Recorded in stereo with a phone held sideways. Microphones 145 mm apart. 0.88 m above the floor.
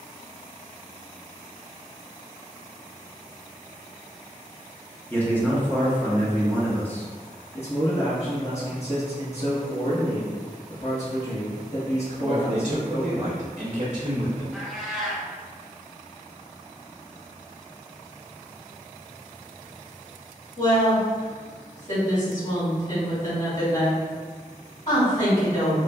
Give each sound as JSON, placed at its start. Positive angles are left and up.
{"t": 5.1, "sound": "a man speaking", "side_deg": 15, "distance_m": 0.9}
{"t": 7.5, "sound": "a man speaking", "side_deg": 45, "distance_m": 1.4}
{"t": 12.2, "sound": "a man speaking", "side_deg": -45, "distance_m": 0.8}
{"t": 14.5, "sound": "a cat meowing", "side_deg": 0, "distance_m": 0.8}
{"t": 20.6, "sound": "a woman speaking", "side_deg": 55, "distance_m": 1.8}